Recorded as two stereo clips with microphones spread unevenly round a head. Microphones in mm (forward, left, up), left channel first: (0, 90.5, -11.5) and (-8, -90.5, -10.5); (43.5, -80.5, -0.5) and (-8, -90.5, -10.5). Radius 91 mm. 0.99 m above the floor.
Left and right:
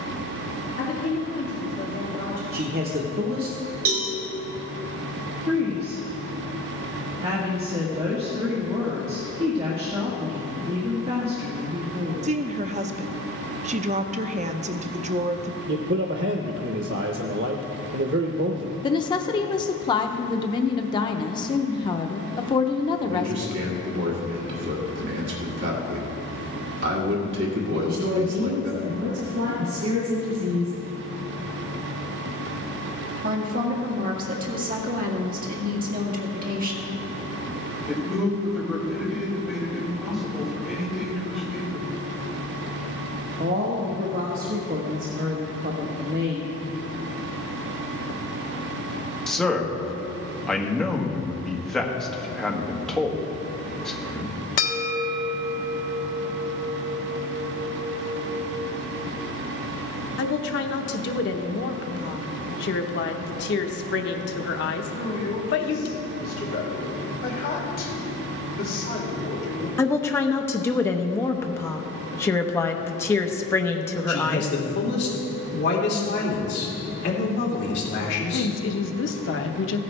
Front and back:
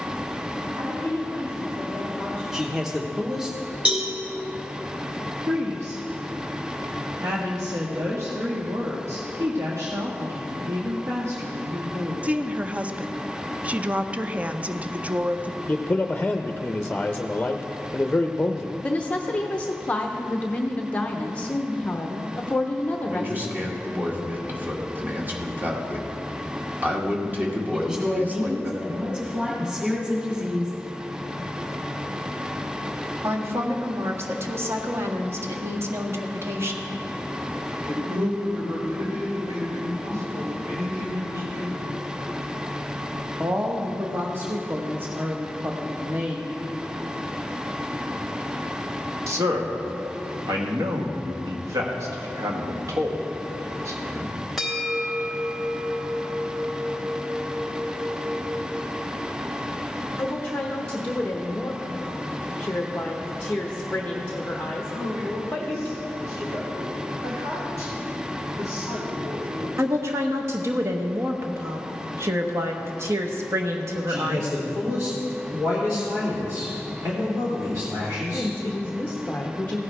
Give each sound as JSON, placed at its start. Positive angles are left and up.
{"t": 0.8, "sound": "a woman speaking", "azimuth_deg": 130, "distance_m": 2.5}
{"t": 2.5, "sound": "a man speaking", "azimuth_deg": -100, "distance_m": 1.0}
{"t": 3.9, "sound": "a cowbell", "azimuth_deg": -105, "distance_m": 4.0}
{"t": 5.5, "sound": "a woman speaking", "azimuth_deg": -150, "distance_m": 1.4}
{"t": 12.2, "sound": "a woman speaking", "azimuth_deg": -130, "distance_m": 0.5}
{"t": 15.7, "sound": "a man speaking", "azimuth_deg": -65, "distance_m": 0.6}
{"t": 18.8, "sound": "a woman speaking", "azimuth_deg": 70, "distance_m": 0.7}
{"t": 23.0, "sound": "a man speaking", "azimuth_deg": -115, "distance_m": 1.9}
{"t": 27.7, "sound": "a woman speaking", "azimuth_deg": -90, "distance_m": 2.5}
{"t": 33.2, "sound": "a woman speaking", "azimuth_deg": -135, "distance_m": 1.6}
{"t": 37.9, "sound": "a man speaking", "azimuth_deg": 180, "distance_m": 4.5}
{"t": 43.4, "sound": "a woman speaking", "azimuth_deg": -135, "distance_m": 1.2}
{"t": 49.3, "sound": "a man speaking", "azimuth_deg": 175, "distance_m": 1.4}
{"t": 54.6, "sound": "a bell", "azimuth_deg": 115, "distance_m": 1.2}
{"t": 60.2, "sound": "a woman speaking", "azimuth_deg": 90, "distance_m": 1.0}
{"t": 64.9, "sound": "a man speaking", "azimuth_deg": 130, "distance_m": 4.0}
{"t": 69.8, "sound": "a woman speaking", "azimuth_deg": 165, "distance_m": 0.8}
{"t": 74.1, "sound": "a man speaking", "azimuth_deg": 120, "distance_m": 2.5}
{"t": 78.3, "sound": "a woman speaking", "azimuth_deg": 90, "distance_m": 0.9}